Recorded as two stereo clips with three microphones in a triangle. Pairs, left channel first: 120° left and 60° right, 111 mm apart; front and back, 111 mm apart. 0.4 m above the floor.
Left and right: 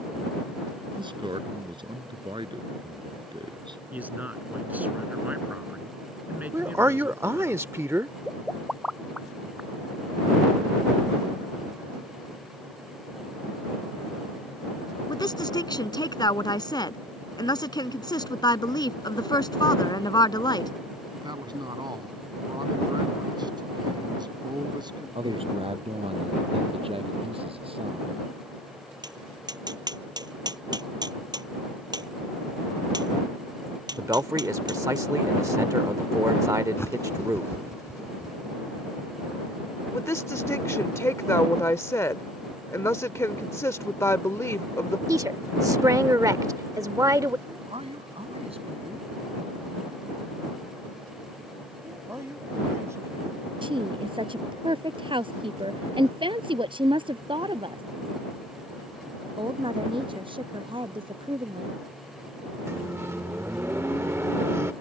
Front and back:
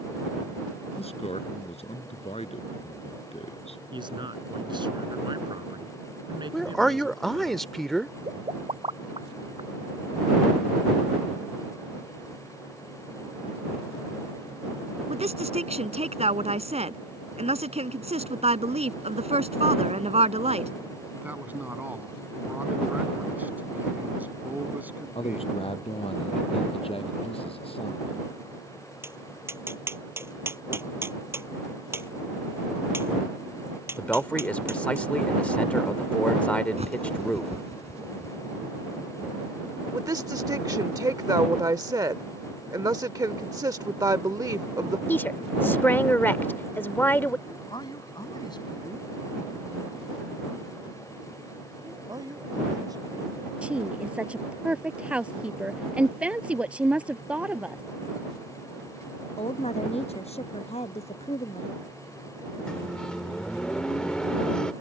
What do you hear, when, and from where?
1.0 s a man speaking: 20° right
3.9 s a man speaking: 135° right
6.5 s a man speaking: 85° right
8.2 s a pop: 145° right
15.1 s a woman speaking: 170° left
21.1 s a man speaking: 105° right
25.1 s a man speaking: 30° right
29.0 s tapping: 110° right
34.0 s a man speaking: 65° right
36.8 s a bird: 175° right
39.9 s a woman speaking: 160° left
45.1 s a woman speaking: 50° right
47.5 s a man speaking: 45° right
51.8 s a man speaking: 125° right
53.6 s a woman speaking: 100° right
59.4 s a woman speaking: 20° right
62.7 s a microwave: 70° right